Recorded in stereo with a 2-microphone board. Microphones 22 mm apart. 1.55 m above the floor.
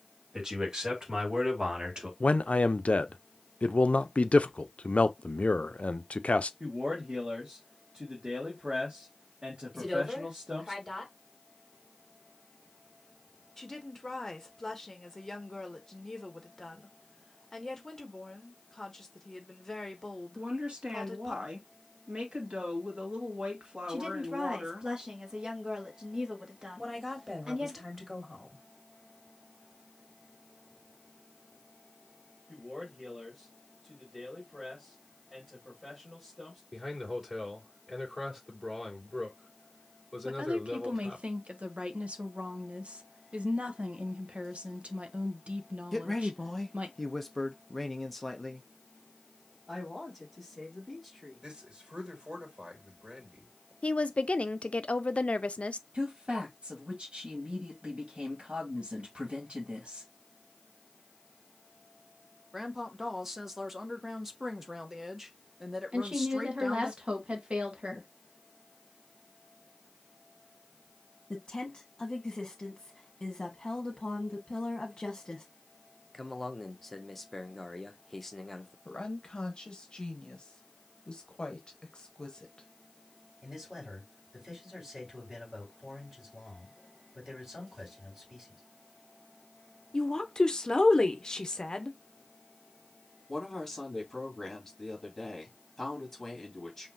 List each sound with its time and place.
0.3 s a man speaking: 35° right (ahead or behind), 2.5 m; by 2.1 s 45° right (ahead or behind), 1.8 m
2.2 s a man speaking: 80° left, 0.5 m
6.6 s a man speaking: 40° right (ahead or behind), 1.8 m
9.7 s a woman speaking: centre (ahead or behind), 2.5 m
13.6 s a woman speaking: 15° left (ahead or behind), 1.3 m
20.4 s a woman speaking: 60° right (ahead or behind), 2.0 m
23.9 s a woman speaking: 35° right (ahead or behind), 1.8 m
26.8 s a woman speaking: 5° right (ahead or behind), 1.6 m
32.5 s a man speaking: centre (ahead or behind), 2.5 m
36.7 s a man speaking: 15° right (ahead or behind), 3.5 m
40.2 s a woman speaking: 70° right (ahead or behind), 0.8 m
45.9 s a man speaking: centre (ahead or behind), 0.6 m
49.7 s a man speaking: 5° left (ahead or behind), 3 m
51.4 s a man speaking: 45° right (ahead or behind), 2 m
53.8 s a woman speaking: 75° left (ahead or behind), 0.5 m
55.9 s a woman speaking: 60° right (ahead or behind), 1.9 m
62.5 s a woman speaking: 15° right (ahead or behind), 0.9 m
65.9 s a woman speaking: 60° right (ahead or behind), 1.3 m
71.3 s a woman speaking: 40° left (ahead or behind), 1.1 m
76.1 s a man speaking: 10° left (ahead or behind), 1.0 m
78.8 s a woman speaking: 40° left (ahead or behind), 1.0 m
83.4 s a man speaking: 25° right (ahead or behind), 3.5 m
89.9 s a woman speaking: 30° left (ahead or behind), 0.9 m
93.3 s a woman speaking: 10° left (ahead or behind), 2.5 m